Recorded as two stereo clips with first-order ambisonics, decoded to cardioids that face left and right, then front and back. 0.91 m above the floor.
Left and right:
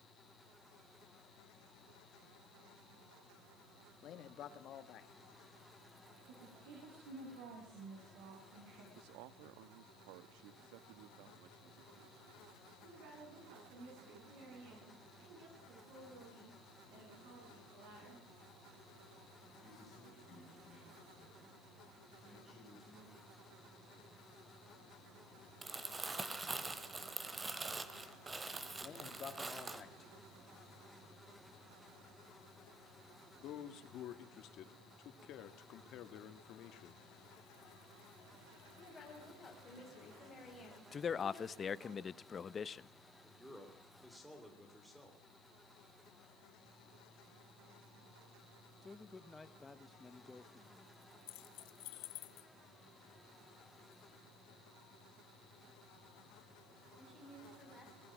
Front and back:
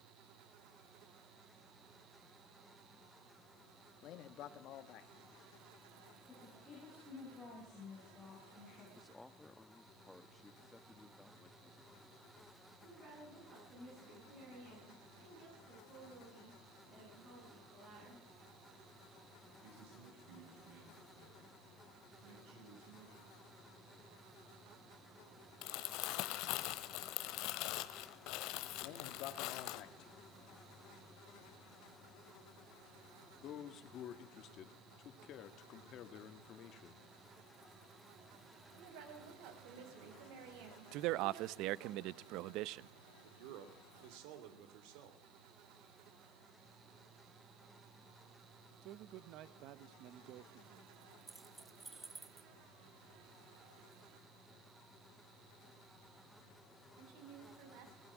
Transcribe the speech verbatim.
Lena had brought them all back. This offer on his part, she accepted without much hesitation. Rather than help the mystery of carrying in, she gets the full relief and an apology to the latter. This is so huge to me. And she was not. Lena had brought them all back. Those who were interested took care to compare their information. Through their office, they are committed to prohibition. Europe is solid with herself. So the good night baddest men go for them.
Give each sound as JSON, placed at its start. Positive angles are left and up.
{"t": 4.0, "sound": "a man speaking", "azimuth_deg": 40, "distance_m": 1.6}
{"t": 6.3, "sound": "a woman speaking", "azimuth_deg": -85, "distance_m": 6.0}
{"t": 8.9, "sound": "a man speaking", "azimuth_deg": -85, "distance_m": 1.1}
{"t": 12.8, "sound": "a woman speaking", "azimuth_deg": -120, "distance_m": 9.0}
{"t": 19.6, "sound": "a man speaking", "azimuth_deg": 180, "distance_m": 9.5}
{"t": 25.6, "sound": "crumpling", "azimuth_deg": -15, "distance_m": 1.2}
{"t": 28.8, "sound": "a man speaking", "azimuth_deg": 25, "distance_m": 2.5}
{"t": 33.4, "sound": "a man speaking", "azimuth_deg": 45, "distance_m": 2.0}
{"t": 38.8, "sound": "a woman speaking", "azimuth_deg": 165, "distance_m": 6.5}
{"t": 40.9, "sound": "a man speaking", "azimuth_deg": 155, "distance_m": 0.5}
{"t": 43.2, "sound": "a man speaking", "azimuth_deg": 180, "distance_m": 3.0}
{"t": 48.8, "sound": "a man speaking", "azimuth_deg": 170, "distance_m": 1.1}
{"t": 51.3, "sound": "keys jangling", "azimuth_deg": 100, "distance_m": 0.5}
{"t": 57.0, "sound": "a woman speaking", "azimuth_deg": -170, "distance_m": 7.0}